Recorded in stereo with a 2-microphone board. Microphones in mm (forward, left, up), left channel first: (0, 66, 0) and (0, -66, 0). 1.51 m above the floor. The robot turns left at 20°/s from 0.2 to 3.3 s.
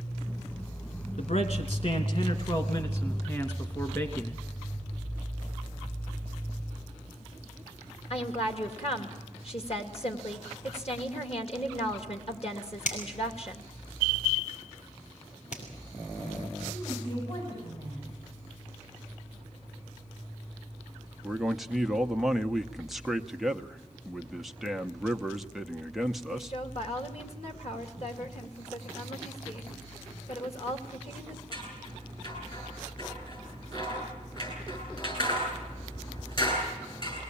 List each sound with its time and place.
1.2 s a man speaking: 70° left, 2.5 m; by 4.4 s 30° left, 2.5 m
8.1 s a woman speaking: 50° left (ahead or behind), 2 m
12.8 s a finger snap: 70° left (ahead or behind), 6 m
16.7 s a woman speaking: 45° left (ahead or behind), 7 m
21.2 s a man speaking: centre (ahead or behind), 0.9 m
26.3 s a woman speaking: 50° left (ahead or behind), 2.5 m
31.5 s scissors: 40° left (ahead or behind), 9 m